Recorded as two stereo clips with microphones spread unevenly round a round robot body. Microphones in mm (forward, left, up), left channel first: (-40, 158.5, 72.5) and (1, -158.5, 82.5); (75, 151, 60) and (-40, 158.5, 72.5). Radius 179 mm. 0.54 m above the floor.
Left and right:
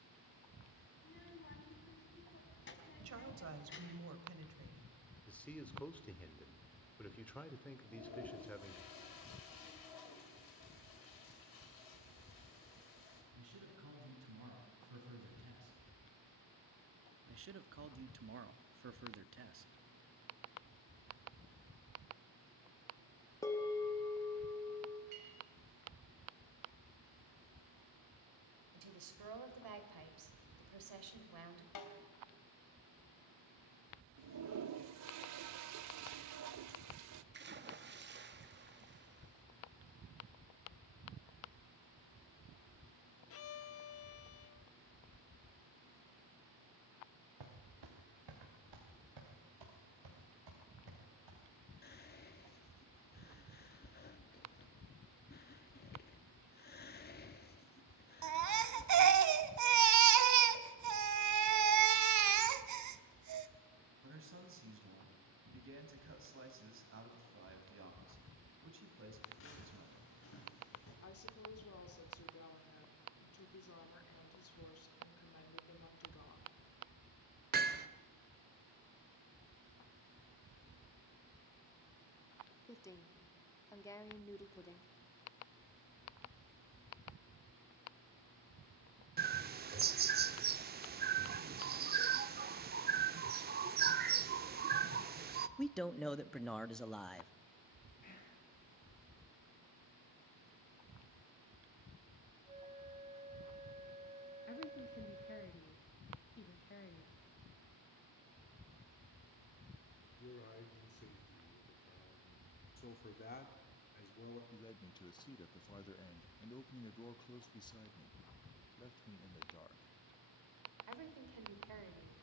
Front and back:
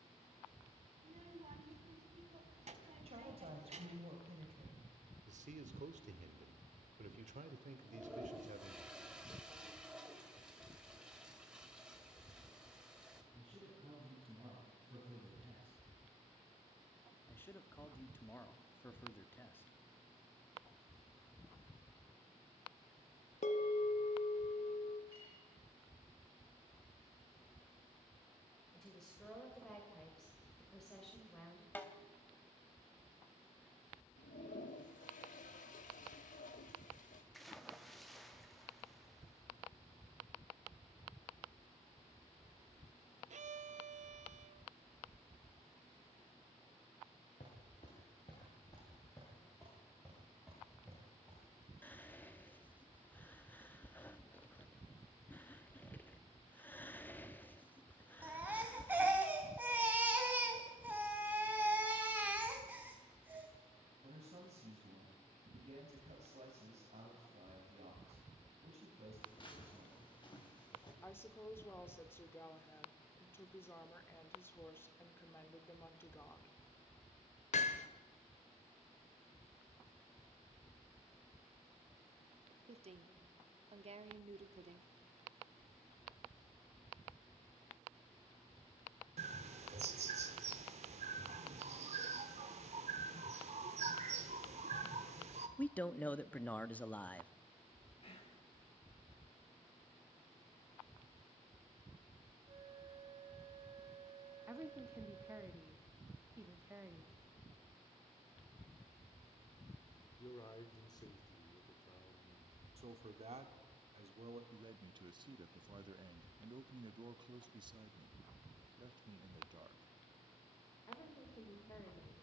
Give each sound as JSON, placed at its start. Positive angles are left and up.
{"t": 1.0, "sound": "a child speaking", "azimuth_deg": 155, "distance_m": 4.0}
{"t": 3.0, "sound": "a woman speaking", "azimuth_deg": -130, "distance_m": 2.5}
{"t": 5.3, "sound": "a man speaking", "azimuth_deg": -175, "distance_m": 1.6}
{"t": 7.8, "sound": "a toilet flushing", "azimuth_deg": 90, "distance_m": 3.0}
{"t": 13.3, "sound": "a man speaking", "azimuth_deg": -100, "distance_m": 8.0}
{"t": 17.3, "sound": "a man speaking", "azimuth_deg": -60, "distance_m": 1.0}
{"t": 23.4, "sound": "a bell", "azimuth_deg": 15, "distance_m": 1.8}
{"t": 25.1, "sound": "a clink", "azimuth_deg": -115, "distance_m": 7.0}
{"t": 28.7, "sound": "a woman speaking", "azimuth_deg": -90, "distance_m": 3.0}
{"t": 31.8, "sound": "a snare drum", "azimuth_deg": 70, "distance_m": 3.0}
{"t": 34.2, "sound": "a toilet flushing", "azimuth_deg": -40, "distance_m": 0.5}
{"t": 37.3, "sound": "a splash", "azimuth_deg": -80, "distance_m": 1.3}
{"t": 43.3, "sound": "a violin", "azimuth_deg": 145, "distance_m": 0.5}
{"t": 47.4, "sound": "footsteps", "azimuth_deg": -65, "distance_m": 5.0}
{"t": 51.8, "sound": "whispering", "azimuth_deg": 55, "distance_m": 1.0}
{"t": 58.2, "sound": "a baby crying", "azimuth_deg": -105, "distance_m": 1.2}
{"t": 64.0, "sound": "a man speaking", "azimuth_deg": -135, "distance_m": 4.5}
{"t": 69.2, "sound": "footsteps", "azimuth_deg": 45, "distance_m": 7.0}
{"t": 71.0, "sound": "a woman speaking", "azimuth_deg": 60, "distance_m": 1.9}
{"t": 77.5, "sound": "hammering", "azimuth_deg": -20, "distance_m": 1.0}
{"t": 82.7, "sound": "a woman speaking", "azimuth_deg": 175, "distance_m": 1.2}
{"t": 89.2, "sound": "a bird", "azimuth_deg": -145, "distance_m": 0.8}
{"t": 95.6, "sound": "a man speaking", "azimuth_deg": 15, "distance_m": 0.7}
{"t": 98.0, "sound": "whispering", "azimuth_deg": 35, "distance_m": 5.5}
{"t": 102.5, "sound": "a flute", "azimuth_deg": -150, "distance_m": 1.2}
{"t": 104.5, "sound": "a woman speaking", "azimuth_deg": 110, "distance_m": 1.2}
{"t": 110.2, "sound": "a man speaking", "azimuth_deg": 45, "distance_m": 1.8}
{"t": 112.8, "sound": "a man speaking", "azimuth_deg": 155, "distance_m": 1.7}
{"t": 114.5, "sound": "a man speaking", "azimuth_deg": 160, "distance_m": 0.7}
{"t": 120.9, "sound": "a woman speaking", "azimuth_deg": -70, "distance_m": 2.5}